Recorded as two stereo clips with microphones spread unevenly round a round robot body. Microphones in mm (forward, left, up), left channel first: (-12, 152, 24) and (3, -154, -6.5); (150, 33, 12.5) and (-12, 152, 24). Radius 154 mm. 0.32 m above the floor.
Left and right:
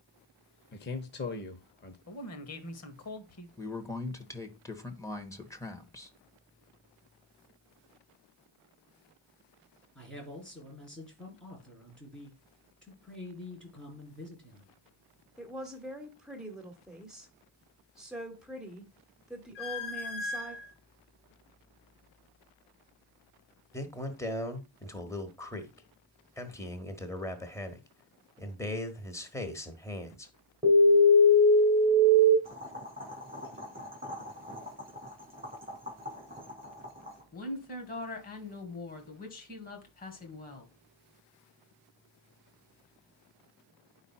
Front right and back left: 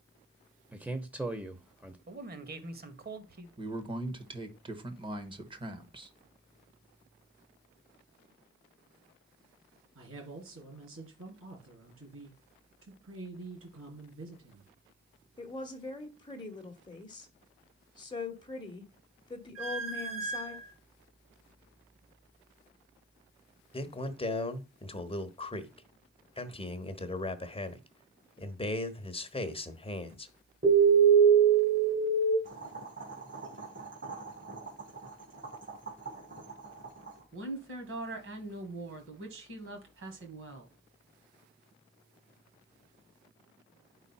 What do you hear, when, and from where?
0.7 s a man speaking: 60° left, 1.0 m
2.1 s a man speaking: 120° left, 1.5 m
3.6 s a man speaking: 175° left, 1.1 m
9.9 s a man speaking: straight behind, 4 m
15.4 s a woman speaking: 10° right, 1.4 m
19.6 s a squeak: 150° left, 3.5 m
23.7 s a man speaking: 10° left, 1.2 m
30.6 s an alarm: 165° right, 4 m
32.5 s boiling: 160° right, 7.5 m
37.3 s a woman speaking: 155° left, 2.5 m